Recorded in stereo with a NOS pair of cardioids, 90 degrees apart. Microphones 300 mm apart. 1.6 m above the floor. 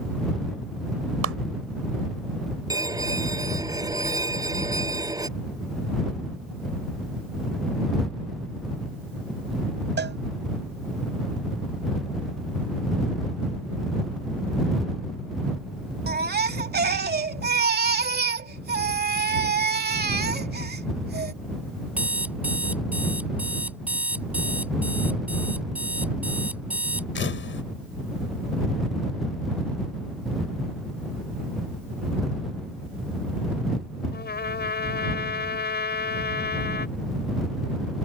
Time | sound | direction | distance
1.2 | a clap | 50° right | ?
2.7 | a violin | 10° right | ?
10.0 | a cowbell | 35° right | ?
16.1 | a baby crying | 30° right | ?
22.0 | an alarm clock | 5° right | ?
27.1 | a camera shutter | 40° left | ?
34.1 | a trumpet | 35° left | ?